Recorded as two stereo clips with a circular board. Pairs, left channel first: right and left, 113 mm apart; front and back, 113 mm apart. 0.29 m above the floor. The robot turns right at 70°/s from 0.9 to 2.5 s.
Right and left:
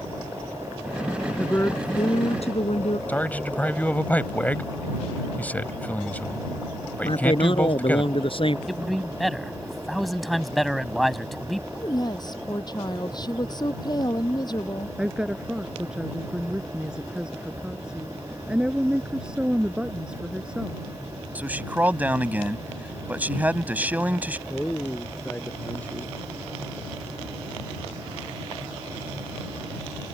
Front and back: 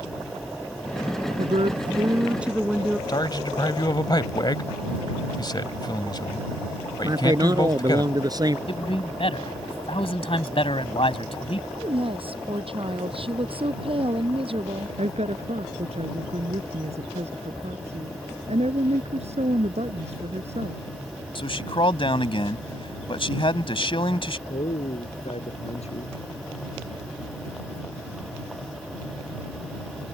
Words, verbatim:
The bird flew to the window. Sorry to deprive you of a pipe, Wag, he said, filling his own. But you can't do both together. Not all belong to the same. It would be better, a thousand times better and wiser to leave. Yes, poor child. She looks so pale and miserable. I've got a frock which I will bring with me as a present for Patsy, and I will make her sew on the buttons for herself. So she crawled down again, but she hadn't a shilling to... Sh oh, cried the Pansy.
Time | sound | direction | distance
1.4 | a woman speaking | 175° right | ?
3.1 | a man speaking | 20° right | ?
7.0 | a man speaking | 125° right | ?
8.7 | a man speaking | straight ahead | ?
11.8 | a woman speaking | 145° right | ?
15.0 | a woman speaking | 170° left | ?
21.4 | a man speaking | 20° left | ?
24.5 | a man speaking | 15° right | ?